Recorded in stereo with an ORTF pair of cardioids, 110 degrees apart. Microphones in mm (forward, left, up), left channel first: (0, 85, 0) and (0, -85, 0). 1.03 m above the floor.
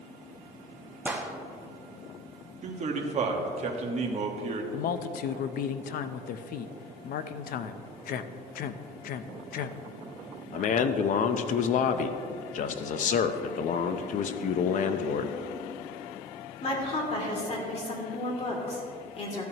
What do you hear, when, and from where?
1.1 s a gunshot: 10° right, 1.1 m
2.6 s a man speaking: 45° right, 1.6 m
4.7 s a man speaking: 60° left, 0.7 m
10.5 s a man speaking: 50° left, 0.8 m
16.6 s a woman speaking: 40° left, 2.5 m